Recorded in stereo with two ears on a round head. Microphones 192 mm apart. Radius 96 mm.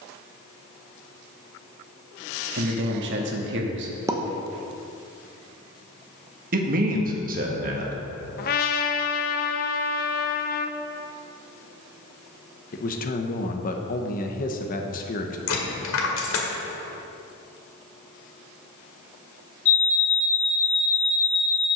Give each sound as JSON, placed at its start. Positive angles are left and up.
{"t": 2.6, "sound": "a man speaking", "side_deg": -55, "distance_m": 1.4}
{"t": 4.1, "sound": "a pop", "side_deg": -15, "distance_m": 0.8}
{"t": 6.5, "sound": "a man speaking", "side_deg": -40, "distance_m": 1.3}
{"t": 8.4, "sound": "a trumpet", "side_deg": 45, "distance_m": 0.6}
{"t": 12.7, "sound": "a man speaking", "side_deg": 40, "distance_m": 0.9}
{"t": 15.5, "sound": "a dropped coin", "side_deg": 70, "distance_m": 1.7}
{"t": 19.6, "sound": "a fire alarm", "side_deg": 35, "distance_m": 3.5}